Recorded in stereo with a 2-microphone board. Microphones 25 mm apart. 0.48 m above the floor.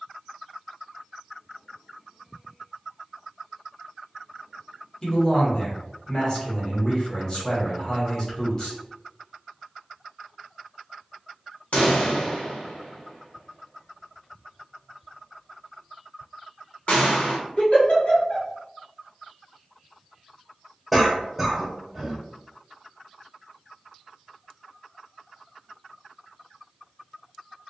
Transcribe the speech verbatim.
You belong there, masculine in reefer and sweater and high-laced boots.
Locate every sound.
5.0 s a man speaking: 35° left (ahead or behind), 1.2 m
11.7 s a pop: 60° left (ahead or behind), 1.0 m
17.6 s a giggle: 50° left (ahead or behind), 1.7 m
20.9 s a cough: 5° left (ahead or behind), 1.1 m